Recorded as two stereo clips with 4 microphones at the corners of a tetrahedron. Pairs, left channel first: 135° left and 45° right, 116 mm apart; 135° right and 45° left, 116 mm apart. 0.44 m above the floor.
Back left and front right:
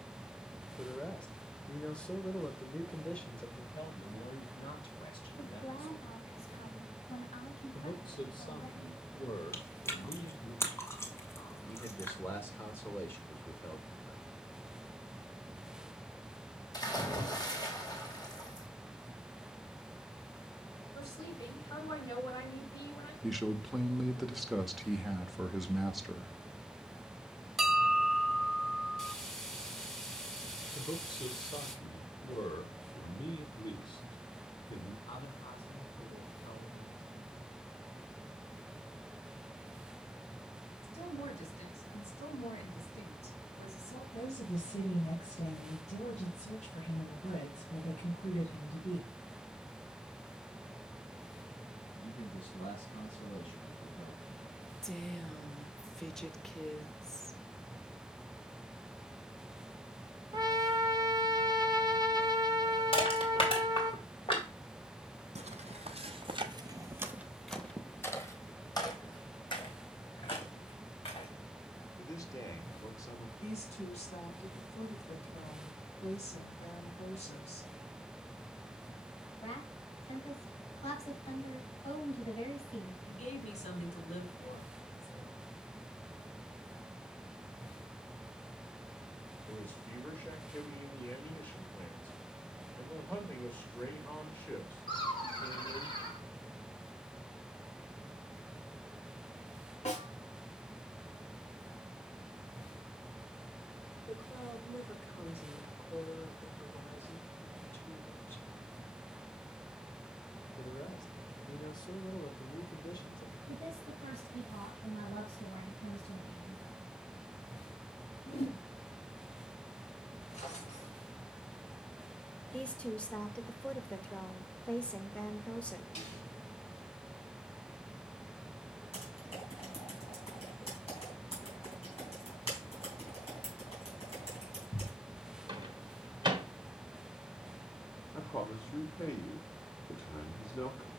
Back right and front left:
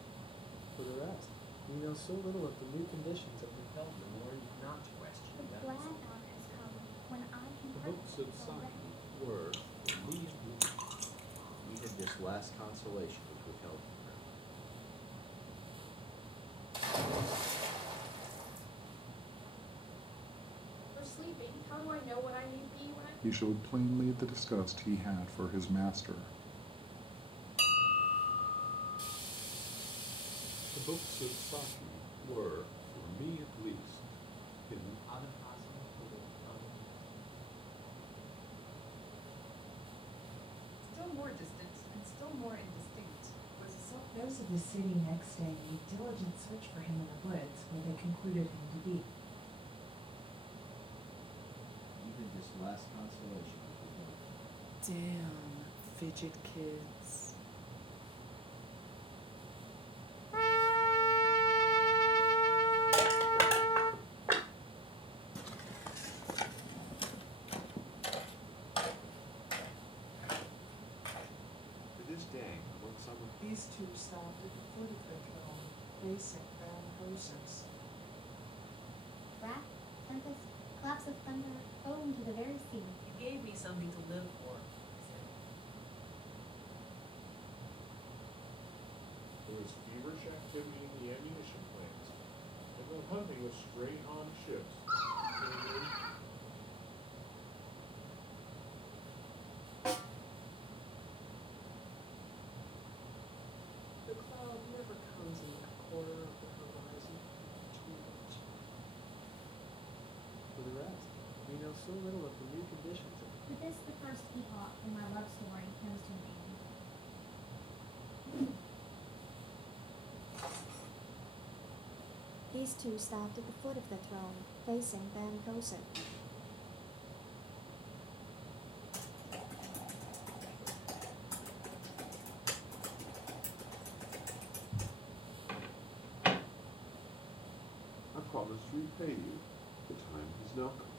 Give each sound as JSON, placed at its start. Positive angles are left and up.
{"t": 0.8, "sound": "a man speaking", "azimuth_deg": -150, "distance_m": 1.0}
{"t": 3.7, "sound": "a man speaking", "azimuth_deg": 165, "distance_m": 2.0}
{"t": 5.4, "sound": "a woman speaking", "azimuth_deg": 125, "distance_m": 2.5}
{"t": 7.7, "sound": "a man speaking", "azimuth_deg": 110, "distance_m": 1.1}
{"t": 9.5, "sound": "chewing", "azimuth_deg": 65, "distance_m": 1.2}
{"t": 11.5, "sound": "a man speaking", "azimuth_deg": 180, "distance_m": 1.2}
{"t": 16.7, "sound": "a splash", "azimuth_deg": 85, "distance_m": 1.8}
{"t": 20.9, "sound": "a woman speaking", "azimuth_deg": 180, "distance_m": 2.0}
{"t": 23.2, "sound": "a man speaking", "azimuth_deg": 45, "distance_m": 0.7}
{"t": 27.6, "sound": "a bell", "azimuth_deg": -135, "distance_m": 0.7}
{"t": 29.0, "sound": "frying", "azimuth_deg": -145, "distance_m": 1.2}
{"t": 30.8, "sound": "a man speaking", "azimuth_deg": 165, "distance_m": 1.3}
{"t": 35.1, "sound": "a man speaking", "azimuth_deg": 175, "distance_m": 3.0}
{"t": 40.8, "sound": "a woman speaking", "azimuth_deg": 155, "distance_m": 3.0}
{"t": 44.1, "sound": "a woman speaking", "azimuth_deg": 140, "distance_m": 4.0}
{"t": 51.9, "sound": "a man speaking", "azimuth_deg": 175, "distance_m": 4.5}
{"t": 54.8, "sound": "a woman speaking", "azimuth_deg": 55, "distance_m": 0.7}
{"t": 60.3, "sound": "a trumpet", "azimuth_deg": -85, "distance_m": 0.6}
{"t": 62.9, "sound": "crushing", "azimuth_deg": 110, "distance_m": 2.0}
{"t": 65.3, "sound": "footsteps", "azimuth_deg": -55, "distance_m": 1.1}
{"t": 72.0, "sound": "a man speaking", "azimuth_deg": 170, "distance_m": 1.2}
{"t": 73.4, "sound": "a woman speaking", "azimuth_deg": 150, "distance_m": 4.0}
{"t": 79.4, "sound": "a woman speaking", "azimuth_deg": 165, "distance_m": 3.0}
{"t": 83.0, "sound": "a woman speaking", "azimuth_deg": 130, "distance_m": 2.5}
{"t": 89.5, "sound": "a man speaking", "azimuth_deg": 65, "distance_m": 1.9}
{"t": 94.9, "sound": "laughter", "azimuth_deg": 115, "distance_m": 1.7}
{"t": 99.8, "sound": "a snare drum", "azimuth_deg": 140, "distance_m": 3.0}
{"t": 104.1, "sound": "a woman speaking", "azimuth_deg": -175, "distance_m": 1.4}
{"t": 110.6, "sound": "a man speaking", "azimuth_deg": 155, "distance_m": 1.0}
{"t": 113.5, "sound": "a woman speaking", "azimuth_deg": 175, "distance_m": 4.5}
{"t": 118.2, "sound": "a whoosh", "azimuth_deg": 150, "distance_m": 3.5}
{"t": 120.3, "sound": "a drawer", "azimuth_deg": 145, "distance_m": 3.0}
{"t": 122.5, "sound": "a woman speaking", "azimuth_deg": 65, "distance_m": 0.9}
{"t": 126.0, "sound": "a snare drum", "azimuth_deg": 145, "distance_m": 4.0}
{"t": 128.9, "sound": "typing on a keyboard", "azimuth_deg": 165, "distance_m": 3.5}
{"t": 135.5, "sound": "a microwave", "azimuth_deg": -25, "distance_m": 1.0}
{"t": 138.1, "sound": "a man speaking", "azimuth_deg": -175, "distance_m": 1.0}